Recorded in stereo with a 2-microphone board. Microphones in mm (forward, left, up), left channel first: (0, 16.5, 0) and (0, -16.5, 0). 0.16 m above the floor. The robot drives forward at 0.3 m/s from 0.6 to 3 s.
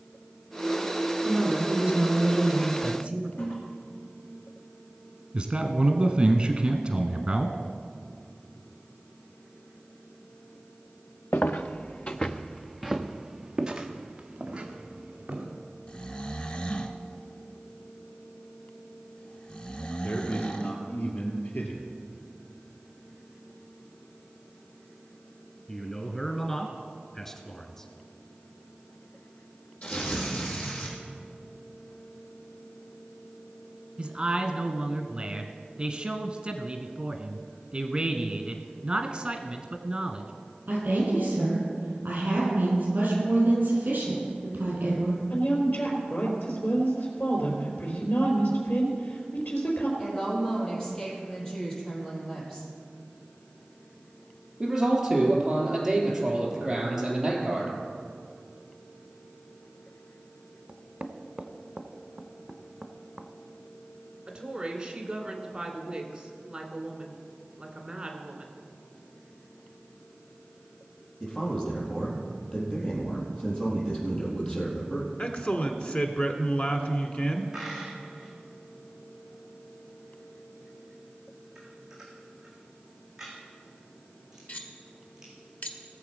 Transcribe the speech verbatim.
Is that one of the things you can't tell me about? There is not even pity. You know her, Mama? Asked Florence. His eyes no longer glared. They shone steadily before him. They radiated, not excitement, but knowledge. I thank you, sir. A half-breed is much more than sufficient, replied Edward. And young Jack writes as well as his father. Pretty nigh, Mister Pin. Reaches a cup. A low moan escaped from the Jew's trembling lips. We resolved, too, upon a day patrol of the grounds and a night guard. A Tory, she governs by the Whigs, like a woman, like a mad woman. It follows, therefore, that Barrymore, since only this window would serve the purpose. Excellent, said Breton, laughing again.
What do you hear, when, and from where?
1.2 s a woman speaking: 35° right (ahead or behind), 1.6 m; by 3.3 s 30° right (ahead or behind), 1.8 m
3.4 s a toilet flushing: 55° left (ahead or behind), 3.5 m
5.3 s a man speaking: 30° right (ahead or behind), 1.2 m
11.3 s footsteps: 70° left (ahead or behind), 0.9 m; by 15.4 s 30° right (ahead or behind), 2.5 m
15.9 s snoring: 35° left (ahead or behind), 1.0 m
20.0 s a man speaking: 60° left (ahead or behind), 3 m
25.7 s a man speaking: 15° left (ahead or behind), 1.4 m
29.8 s tearing paper: 40° left (ahead or behind), 3.5 m
34.0 s a man speaking: 25° right (ahead or behind), 1.3 m
40.7 s a woman speaking: 55° right (ahead or behind), 5.5 m
45.3 s a woman speaking: 65° left (ahead or behind), 3.5 m
50.0 s a woman speaking: 20° left (ahead or behind), 4.5 m
54.6 s a man speaking: 10° right (ahead or behind), 3 m
60.7 s knocking: 30° right (ahead or behind), 0.8 m
64.3 s a woman speaking: 20° right (ahead or behind), 1.8 m
71.2 s a man speaking: 25° left (ahead or behind), 4 m
75.2 s a man speaking: 40° left (ahead or behind), 1.3 m
77.5 s a dropped coin: 10° right (ahead or behind), 3.5 m
84.5 s cutlery clinking: 45° left (ahead or behind), 1.1 m